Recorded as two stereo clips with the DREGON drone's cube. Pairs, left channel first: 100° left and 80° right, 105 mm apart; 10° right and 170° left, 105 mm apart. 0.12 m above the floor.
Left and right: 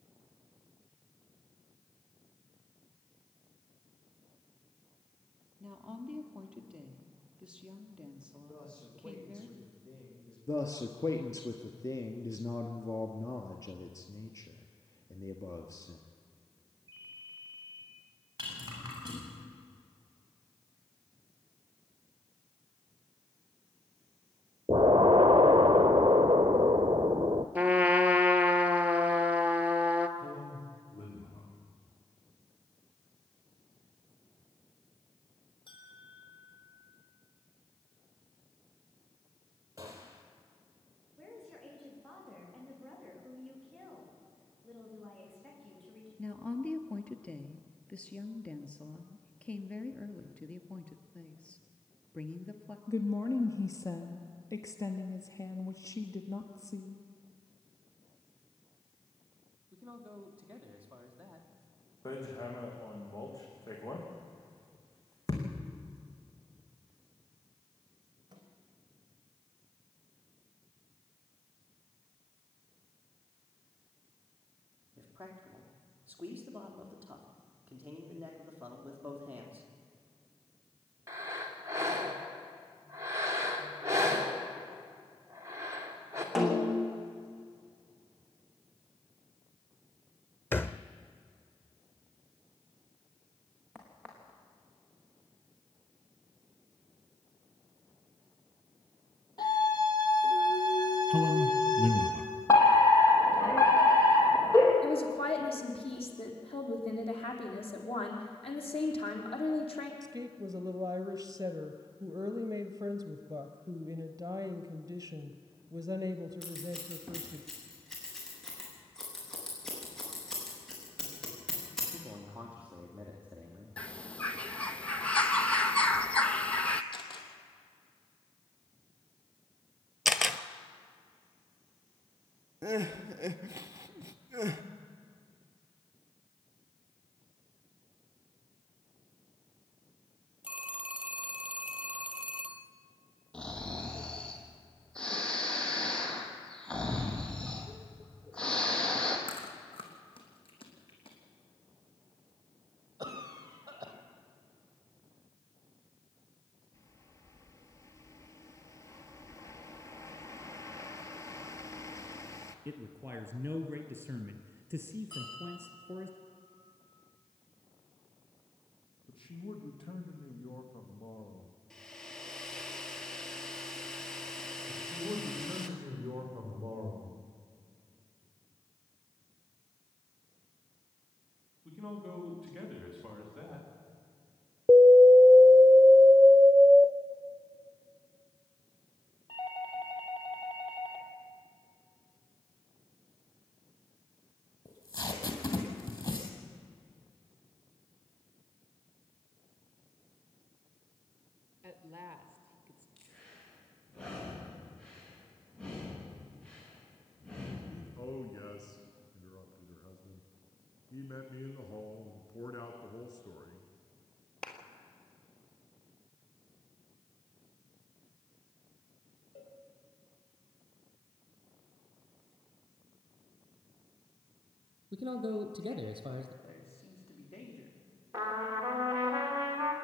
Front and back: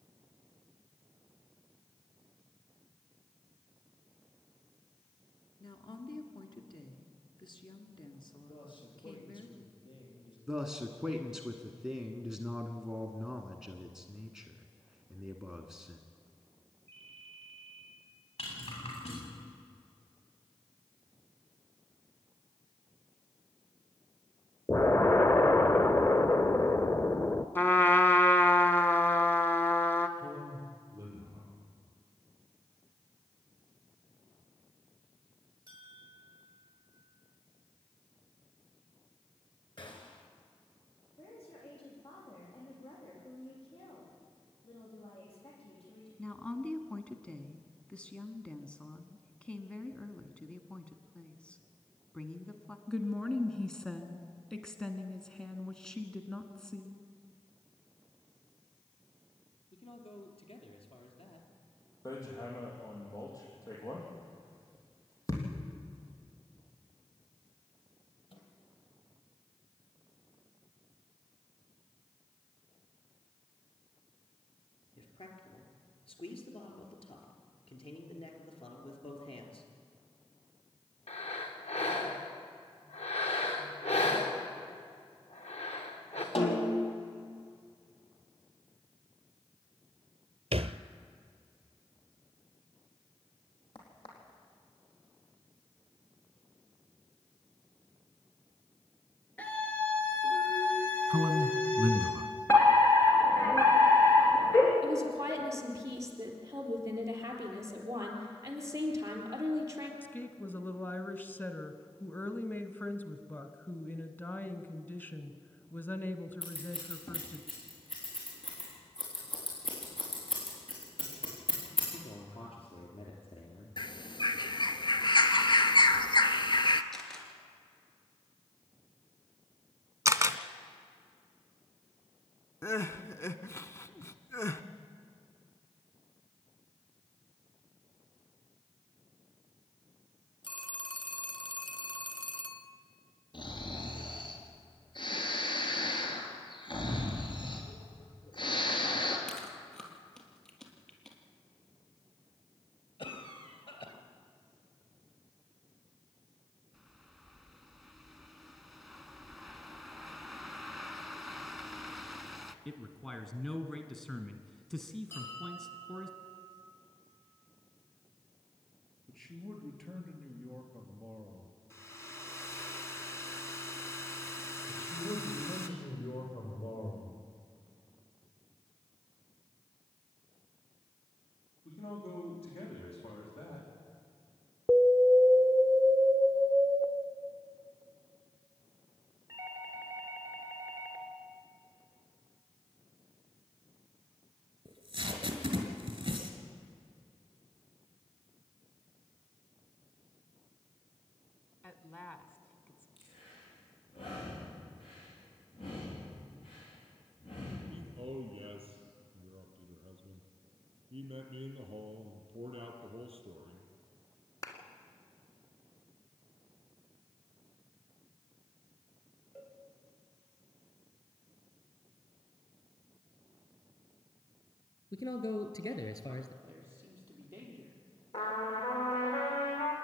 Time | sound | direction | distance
5.6 | a woman speaking | 5° right | 2.5 m
8.5 | a man speaking | 20° left | 4 m
10.5 | a man speaking | 90° left | 1.3 m
16.9 | a ringtone | 145° left | 3 m
18.4 | a rattle | 30° right | 9 m
24.7 | an explosion | 65° right | 0.9 m
27.6 | a trumpet | 30° right | 1.2 m
30.2 | a man speaking | 110° left | 5 m
35.7 | a bell | 125° left | 3 m
39.8 | a gunshot | 30° right | 2.5 m
41.2 | a woman speaking | 10° left | 8 m
46.2 | a woman speaking | 50° left | 1.1 m
52.9 | a woman speaking | 70° left | 1.3 m
59.7 | a man speaking | 5° right | 3 m
62.0 | hammering | 45° left | 4 m
68.3 | a microwave | 35° right | 3.5 m
75.0 | a man speaking | 10° right | 3.5 m
81.1 | breathing | 15° right | 3.5 m
86.3 | a snare drum | 5° left | 3.5 m
90.5 | a thud | 165° left | 0.8 m
93.8 | a crack | 15° left | 4.5 m
99.4 | a scream | 60° left | 2.0 m
101.1 | a man speaking | straight behind | 1.6 m
102.5 | a fire alarm | 45° left | 3.5 m
104.8 | a woman speaking | 110° left | 4 m
110.0 | a woman speaking | 70° right | 1.3 m
116.4 | scissors | 15° left | 6.5 m
121.9 | a man speaking | 5° right | 2.5 m
123.8 | a bird | 25° left | 0.9 m
126.9 | a camera shutter | 75° left | 3 m
130.1 | a camera shutter | 165° right | 0.9 m
132.6 | crying | 55° right | 0.8 m
140.4 | a phone ringing | 5° right | 1.1 m
143.3 | snoring | 20° left | 3 m
149.3 | chewing | 75° left | 2.5 m
153.0 | a cough | 35° right | 3 m
156.7 | a bird | 85° left | 1.1 m
162.7 | a man speaking | 90° right | 1.8 m
165.1 | a bell | 55° left | 6.5 m
169.1 | a man speaking | 80° left | 2.5 m
171.7 | a hair dryer | 20° left | 1.8 m
174.7 | a man speaking | 20° right | 5.5 m
181.7 | a man speaking | 5° left | 7.5 m
184.7 | an alarm | 105° right | 0.8 m
189.3 | a doorbell | 115° left | 2.5 m
194.7 | tape being pulled | 145° left | 2.5 m
201.6 | a woman speaking | 50° right | 1.2 m
203.0 | breathing | 20° left | 7 m
207.7 | a man speaking | 145° left | 3 m
214.4 | a clap | 25° left | 1.8 m
219.3 | a cowbell | 70° left | 6 m
224.9 | a man speaking | 55° right | 2 m
226.4 | a man speaking | 105° left | 5 m
228.1 | a trumpet | 20° right | 4 m